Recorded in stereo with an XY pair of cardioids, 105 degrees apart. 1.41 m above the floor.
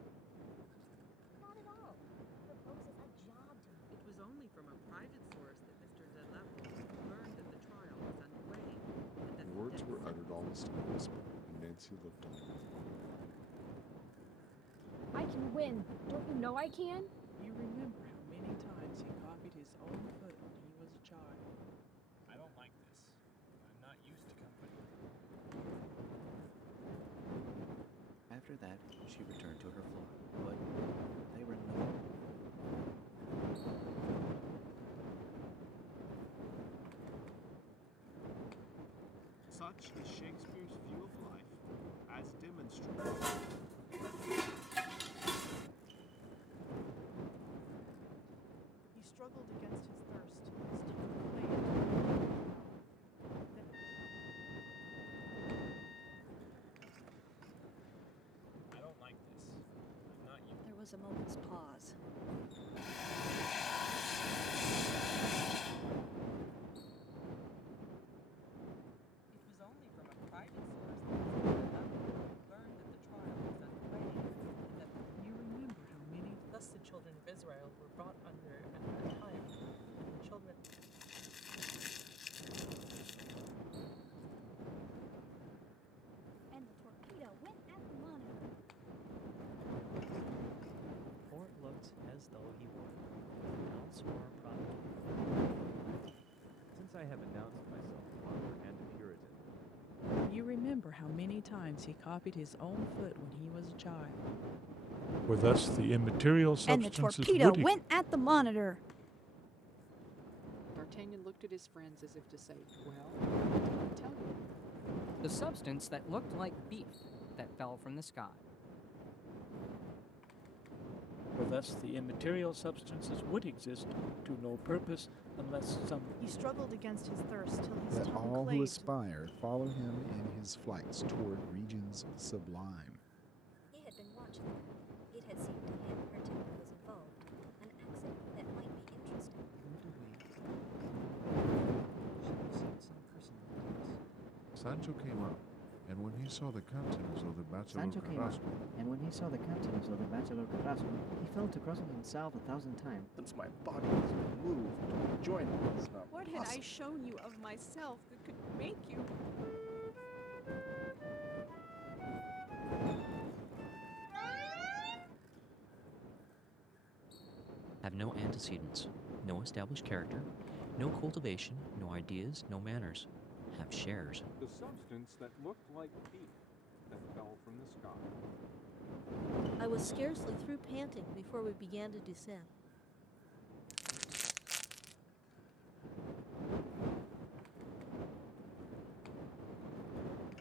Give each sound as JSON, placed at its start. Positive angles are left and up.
{"t": 1.4, "sound": "a woman speaking", "azimuth_deg": 45}
{"t": 3.9, "sound": "a woman speaking", "azimuth_deg": 0}
{"t": 9.4, "sound": "a man speaking", "azimuth_deg": 35}
{"t": 15.1, "sound": "a woman speaking", "azimuth_deg": -55}
{"t": 17.4, "sound": "a woman speaking", "azimuth_deg": -35}
{"t": 22.3, "sound": "a man speaking", "azimuth_deg": -25}
{"t": 28.3, "sound": "a man speaking", "azimuth_deg": -60}
{"t": 39.5, "sound": "a man speaking", "azimuth_deg": 50}
{"t": 43.0, "sound": "dishes clattering", "azimuth_deg": 0}
{"t": 49.0, "sound": "a woman speaking", "azimuth_deg": 60}
{"t": 53.7, "sound": "a trumpet", "azimuth_deg": 45}
{"t": 58.7, "sound": "a man speaking", "azimuth_deg": 55}
{"t": 60.6, "sound": "a woman speaking", "azimuth_deg": 10}
{"t": 62.8, "sound": "a drill", "azimuth_deg": 50}
{"t": 69.3, "sound": "a woman speaking", "azimuth_deg": 50}
{"t": 75.2, "sound": "a woman speaking", "azimuth_deg": 25}
{"t": 76.5, "sound": "a woman speaking", "azimuth_deg": -30}
{"t": 80.6, "sound": "crumpling", "azimuth_deg": 50}
{"t": 86.5, "sound": "a woman speaking", "azimuth_deg": -30}
{"t": 91.3, "sound": "a man speaking", "azimuth_deg": -45}
{"t": 96.8, "sound": "a man speaking", "azimuth_deg": -50}
{"t": 100.3, "sound": "a woman speaking", "azimuth_deg": 55}
{"t": 105.3, "sound": "a man speaking", "azimuth_deg": -10}
{"t": 106.7, "sound": "a woman speaking", "azimuth_deg": -5}
{"t": 110.8, "sound": "a woman speaking", "azimuth_deg": -35}
{"t": 115.2, "sound": "a man speaking", "azimuth_deg": 35}
{"t": 121.4, "sound": "a man speaking", "azimuth_deg": 45}
{"t": 126.2, "sound": "a woman speaking", "azimuth_deg": -70}
{"t": 127.9, "sound": "a man speaking", "azimuth_deg": -10}
{"t": 133.7, "sound": "a woman speaking", "azimuth_deg": -15}
{"t": 139.6, "sound": "a man speaking", "azimuth_deg": -50}
{"t": 144.6, "sound": "a man speaking", "azimuth_deg": -10}
{"t": 147.7, "sound": "a man speaking", "azimuth_deg": -20}
{"t": 153.2, "sound": "a man speaking", "azimuth_deg": 0}
{"t": 156.1, "sound": "a woman speaking", "azimuth_deg": 0}
{"t": 159.4, "sound": "a flute", "azimuth_deg": 5}
{"t": 164.1, "sound": "an alarm", "azimuth_deg": -40}
{"t": 167.8, "sound": "a man speaking", "azimuth_deg": -10}
{"t": 174.4, "sound": "a man speaking", "azimuth_deg": 55}
{"t": 179.6, "sound": "a woman speaking", "azimuth_deg": 5}
{"t": 183.7, "sound": "crumpling", "azimuth_deg": 0}